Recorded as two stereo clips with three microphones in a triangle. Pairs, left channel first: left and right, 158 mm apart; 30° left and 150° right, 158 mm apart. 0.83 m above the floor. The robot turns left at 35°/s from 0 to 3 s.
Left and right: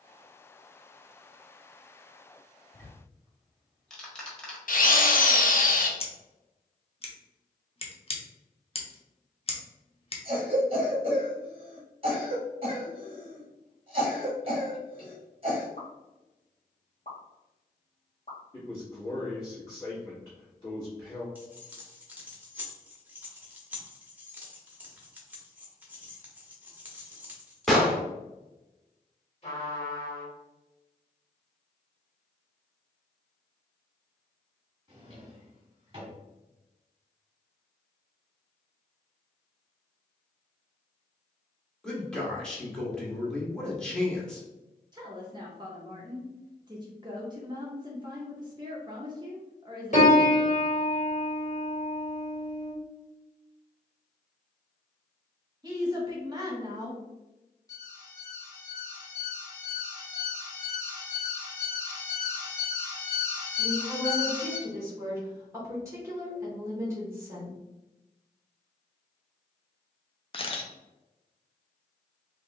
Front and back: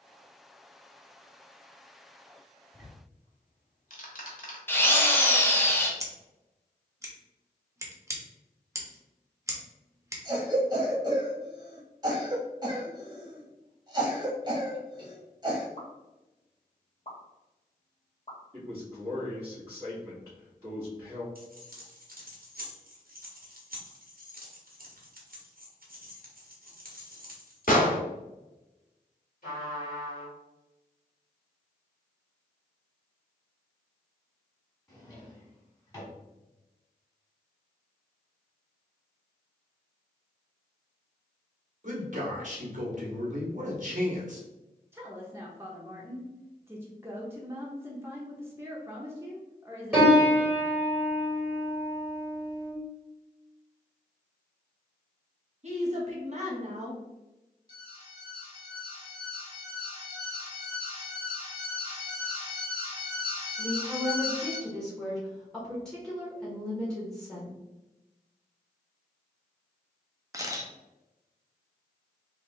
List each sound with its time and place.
2.7 s ticking: 15° left, 1.1 m; by 4.6 s 5° left, 1.1 m
4.7 s a drill: 105° left, 0.6 m
6.0 s scissors: 140° left, 0.7 m
10.2 s a cough: 105° right, 0.9 m
15.8 s a pop: 70° left, 1.5 m
18.5 s a man speaking: 140° left, 1.5 m
21.4 s keys jangling: 170° right, 0.9 m
27.7 s an explosion: straight ahead, 1.2 m
29.4 s a trumpet: 40° left, 1.7 m
34.9 s a drawer: 35° right, 1.4 m
41.8 s a man speaking: 175° left, 1.4 m
44.9 s a woman speaking: 95° right, 0.7 m
49.9 s a piano: 130° left, 1.9 m
55.6 s a woman speaking: 145° right, 1.2 m
57.7 s an alarm: 160° left, 1.4 m
63.6 s a woman speaking: 50° right, 1.0 m
70.3 s a camera shutter: 145° left, 0.6 m